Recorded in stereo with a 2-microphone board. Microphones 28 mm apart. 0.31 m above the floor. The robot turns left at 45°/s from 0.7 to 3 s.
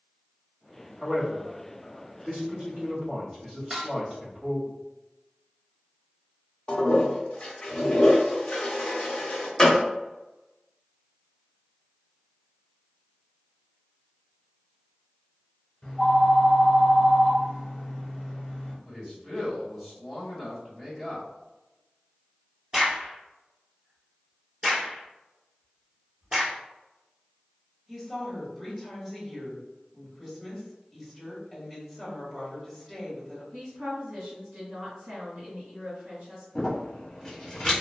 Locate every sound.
1.0 s a man speaking: 30° right (ahead or behind), 1.3 m
3.7 s dishes clattering: 10° right (ahead or behind), 0.7 m
6.7 s a toilet flushing: 35° left (ahead or behind), 0.6 m
9.6 s a gunshot: 20° left (ahead or behind), 0.6 m
15.8 s a phone ringing: 15° left (ahead or behind), 0.9 m
18.9 s a man speaking: 10° right (ahead or behind), 1.2 m
22.7 s a crack: 20° right (ahead or behind), 1.3 m
27.9 s a woman speaking: 5° right (ahead or behind), 1.5 m
33.5 s a woman speaking: 50° right (ahead or behind), 1.9 m
36.5 s crumpling: 5° left (ahead or behind), 1.3 m